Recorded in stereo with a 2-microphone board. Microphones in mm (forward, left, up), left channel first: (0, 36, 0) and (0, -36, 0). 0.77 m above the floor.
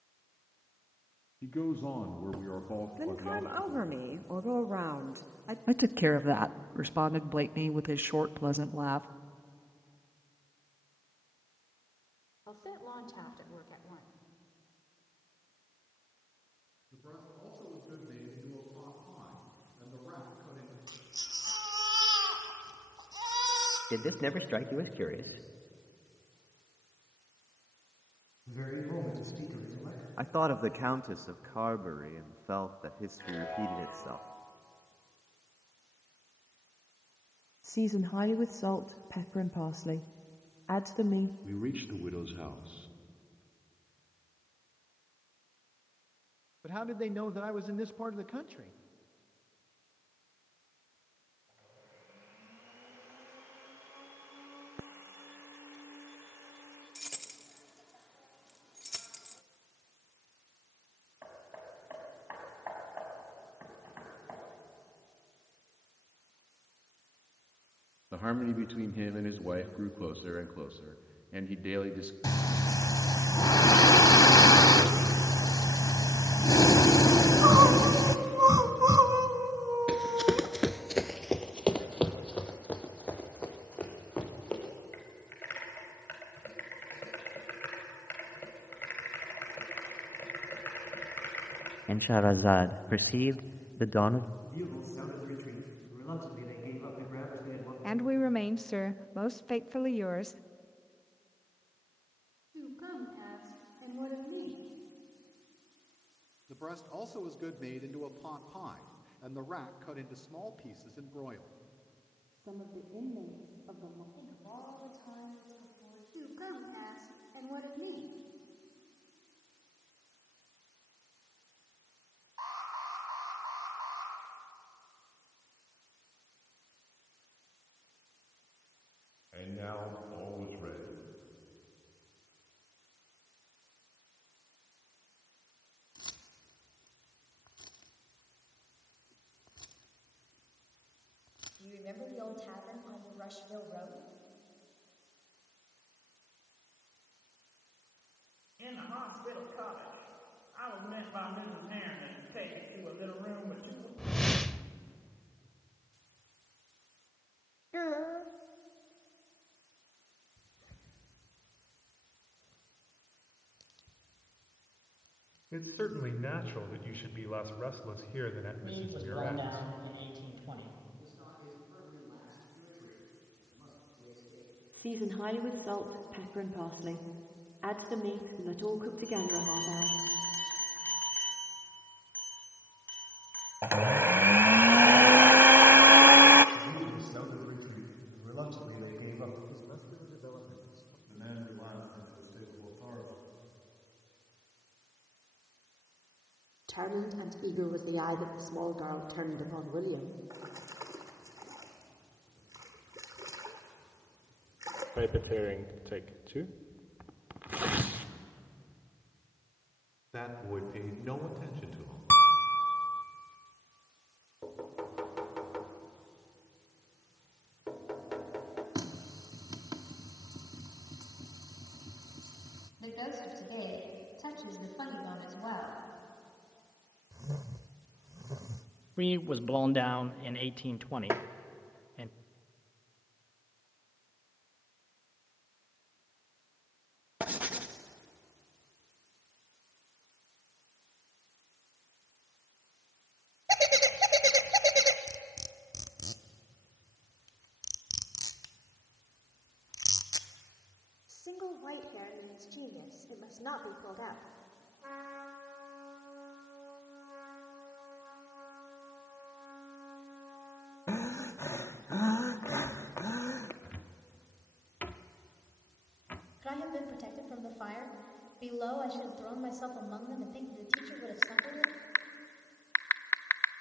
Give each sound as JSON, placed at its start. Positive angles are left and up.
{"t": 1.4, "sound": "a man speaking", "side_deg": 30, "distance_m": 1.4}
{"t": 3.0, "sound": "a woman speaking", "side_deg": -40, "distance_m": 0.8}
{"t": 5.7, "sound": "a woman speaking", "side_deg": -30, "distance_m": 0.7}
{"t": 12.5, "sound": "a woman speaking", "side_deg": 65, "distance_m": 2.0}
{"t": 16.9, "sound": "a man speaking", "side_deg": -10, "distance_m": 7.5}
{"t": 20.9, "sound": "a baby crying", "side_deg": -80, "distance_m": 2.0}
{"t": 23.9, "sound": "a man speaking", "side_deg": 20, "distance_m": 1.0}
{"t": 28.5, "sound": "a man speaking", "side_deg": 45, "distance_m": 5.5}
{"t": 30.2, "sound": "a man speaking", "side_deg": -40, "distance_m": 0.6}
{"t": 33.2, "sound": "a chime", "side_deg": 25, "distance_m": 4.5}
{"t": 37.6, "sound": "a woman speaking", "side_deg": 40, "distance_m": 0.5}
{"t": 41.4, "sound": "a man speaking", "side_deg": -15, "distance_m": 1.9}
{"t": 46.6, "sound": "a man speaking", "side_deg": -15, "distance_m": 0.7}
{"t": 51.5, "sound": "a blender", "side_deg": -35, "distance_m": 5.5}
{"t": 57.0, "sound": "keys jangling", "side_deg": 0, "distance_m": 1.0}
{"t": 61.2, "sound": "hammering", "side_deg": -30, "distance_m": 5.0}
{"t": 68.1, "sound": "a man speaking", "side_deg": -20, "distance_m": 1.3}
{"t": 72.2, "sound": "breathing", "side_deg": 60, "distance_m": 1.0}
{"t": 77.2, "sound": "crying", "side_deg": -50, "distance_m": 1.3}
{"t": 79.9, "sound": "running footsteps", "side_deg": -10, "distance_m": 0.8}
{"t": 84.9, "sound": "typing on a keyboard", "side_deg": 25, "distance_m": 4.5}
{"t": 91.9, "sound": "a man speaking", "side_deg": 25, "distance_m": 0.5}
{"t": 94.4, "sound": "a man speaking", "side_deg": 35, "distance_m": 6.0}
{"t": 97.8, "sound": "a woman speaking", "side_deg": 5, "distance_m": 0.6}
{"t": 102.5, "sound": "a woman speaking", "side_deg": -50, "distance_m": 2.5}
{"t": 106.5, "sound": "a man speaking", "side_deg": 5, "distance_m": 1.5}
{"t": 112.3, "sound": "a woman speaking", "side_deg": -60, "distance_m": 2.0}
{"t": 114.2, "sound": "a woman speaking", "side_deg": 60, "distance_m": 4.5}
{"t": 116.1, "sound": "a woman speaking", "side_deg": -50, "distance_m": 3.0}
{"t": 122.4, "sound": "an alarm", "side_deg": -70, "distance_m": 5.0}
{"t": 129.3, "sound": "a man speaking", "side_deg": 25, "distance_m": 5.0}
{"t": 135.9, "sound": "keys jangling", "side_deg": 80, "distance_m": 1.0}
{"t": 141.6, "sound": "a woman speaking", "side_deg": -5, "distance_m": 4.5}
{"t": 148.6, "sound": "a woman speaking", "side_deg": -30, "distance_m": 4.5}
{"t": 154.0, "sound": "a whoosh", "side_deg": 10, "distance_m": 0.5}
{"t": 157.7, "sound": "a child speaking", "side_deg": 35, "distance_m": 0.9}
{"t": 160.4, "sound": "a crack", "side_deg": 85, "distance_m": 3.0}
{"t": 165.5, "sound": "a man speaking", "side_deg": 25, "distance_m": 2.5}
{"t": 168.6, "sound": "a man speaking", "side_deg": -80, "distance_m": 4.5}
{"t": 171.0, "sound": "a man speaking", "side_deg": -60, "distance_m": 8.5}
{"t": 174.7, "sound": "a woman speaking", "side_deg": -20, "distance_m": 1.6}
{"t": 179.1, "sound": "a bell", "side_deg": 25, "distance_m": 6.0}
{"t": 183.6, "sound": "a blender", "side_deg": -30, "distance_m": 0.8}
{"t": 186.6, "sound": "a man speaking", "side_deg": -80, "distance_m": 4.0}
{"t": 189.5, "sound": "a man speaking", "side_deg": 60, "distance_m": 2.5}
{"t": 191.1, "sound": "a man speaking", "side_deg": -40, "distance_m": 6.5}
{"t": 196.7, "sound": "a woman speaking", "side_deg": -75, "distance_m": 1.8}
{"t": 200.3, "sound": "a splash", "side_deg": -50, "distance_m": 1.9}
{"t": 205.0, "sound": "tearing paper", "side_deg": -25, "distance_m": 0.9}
{"t": 210.1, "sound": "a man speaking", "side_deg": 5, "distance_m": 2.5}
{"t": 212.1, "sound": "a piano", "side_deg": 25, "distance_m": 0.7}
{"t": 214.4, "sound": "knocking", "side_deg": -5, "distance_m": 1.6}
{"t": 218.8, "sound": "a running tap", "side_deg": -65, "distance_m": 0.9}
{"t": 222.8, "sound": "a woman speaking", "side_deg": 70, "distance_m": 5.5}
{"t": 227.1, "sound": "a whoosh", "side_deg": -50, "distance_m": 0.6}
{"t": 229.0, "sound": "a man speaking", "side_deg": 15, "distance_m": 0.6}
{"t": 231.1, "sound": "tapping", "side_deg": -35, "distance_m": 0.9}
{"t": 237.2, "sound": "writing", "side_deg": -20, "distance_m": 1.0}
{"t": 243.5, "sound": "a bird", "side_deg": -55, "distance_m": 0.9}
{"t": 245.1, "sound": "cutlery clinking", "side_deg": 60, "distance_m": 0.8}
{"t": 251.1, "sound": "a woman speaking", "side_deg": 60, "distance_m": 2.0}
{"t": 254.8, "sound": "a trumpet", "side_deg": -20, "distance_m": 4.0}
{"t": 260.9, "sound": "breathing", "side_deg": 40, "distance_m": 1.0}
{"t": 263.6, "sound": "a cupboard door", "side_deg": 20, "distance_m": 0.9}
{"t": 266.4, "sound": "a woman speaking", "side_deg": 0, "distance_m": 4.0}
{"t": 270.7, "sound": "typing on a keyboard", "side_deg": 35, "distance_m": 0.7}